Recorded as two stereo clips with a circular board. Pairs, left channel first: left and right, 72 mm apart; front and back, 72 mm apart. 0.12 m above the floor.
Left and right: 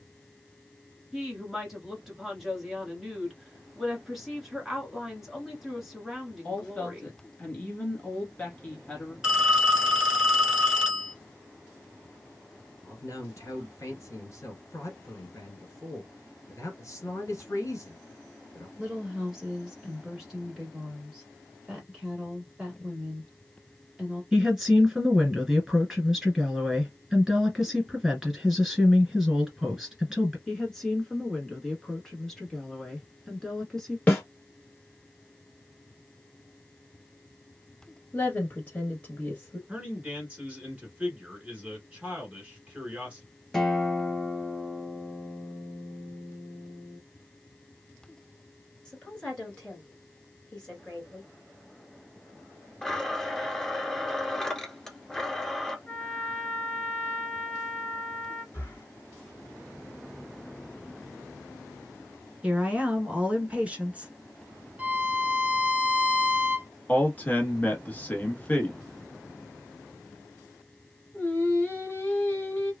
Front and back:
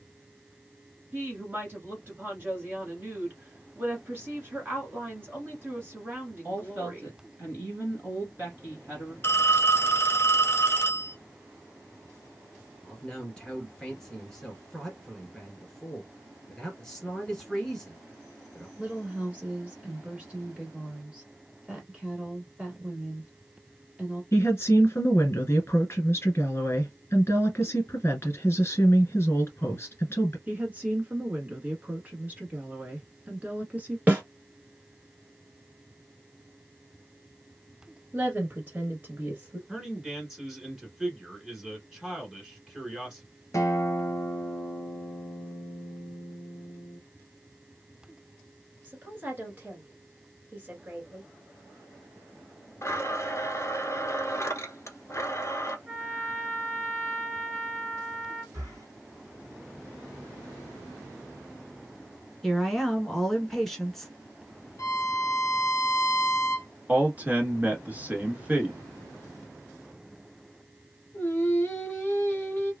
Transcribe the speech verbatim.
He who might have looked upon Josiana nude would have perceived her outlines only through a surrounding All glory. Felt it, and even old Becky had a... I've known Toad fancy himself frightfully bad before, without the slightest reason. Little houses and bursting big arms, fat cattle, fat women, and all... He had seen from the window the approach of Mister Galloway, and delicacy prevented his assuming his old post until... He had seen from the window the approach of Mister Galloway, and delicacy... Levin pretended to be asleep. Turning dances into figure is a childish curiosity. Suppose I don't tell you, he said gravely. Here I am, all impatience. All ten met the same fate.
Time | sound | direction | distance
1.1 | a woman speaking | 175° right | 1.8 m
6.4 | a woman speaking | 150° left | 2 m
9.2 | a phone ringing | 20° right | 1.1 m
12.8 | a man speaking | 80° left | 1.9 m
18.8 | a woman speaking | 155° right | 1.6 m
24.3 | a woman speaking | 5° right | 1.7 m
30.5 | a woman speaking | 160° left | 1.1 m
34.1 | a snare drum | 140° left | 1.5 m
38.1 | a woman speaking | 135° left | 1.5 m
39.7 | a man speaking | 115° right | 1.5 m
43.5 | a guitar | 5° left | 1.2 m
48.9 | a woman speaking | 155° left | 1.9 m
52.8 | a blender | 10° left | 0.9 m
55.9 | a trumpet | 140° left | 1.7 m
58.5 | breathing | 150° left | 1.0 m
62.4 | a woman speaking | 80° right | 1.1 m
64.8 | a violin | 25° right | 0.5 m
66.9 | a man speaking | 135° left | 1.2 m
71.1 | singing | 45° left | 1.6 m